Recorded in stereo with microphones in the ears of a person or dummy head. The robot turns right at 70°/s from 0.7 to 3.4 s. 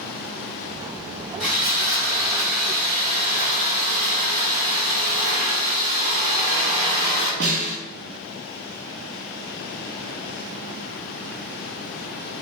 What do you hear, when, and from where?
1.4 s sawing: 5° left (ahead or behind), 1.4 m; by 7.3 s 20° right (ahead or behind), 1.4 m
7.4 s a snare drum: 50° right (ahead or behind), 1.7 m